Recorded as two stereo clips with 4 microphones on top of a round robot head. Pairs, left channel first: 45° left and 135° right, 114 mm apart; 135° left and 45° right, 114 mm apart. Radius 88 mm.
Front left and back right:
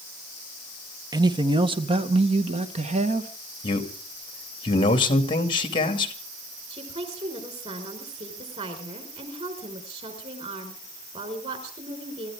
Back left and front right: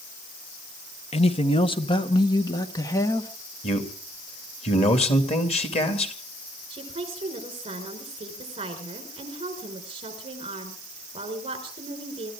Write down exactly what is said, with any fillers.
Anything else about me you'd like to have? You... you know something? She gasped. She placed her little son on the seat beside her and held him with sheltering arm while he watched the moving vehicle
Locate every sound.
1.1 s a man speaking: 170° left, 1.4 m; by 3.3 s 160° right, 2 m
3.6 s a man speaking: 95° left, 2.5 m
6.7 s a woman speaking: 95° right, 5.5 m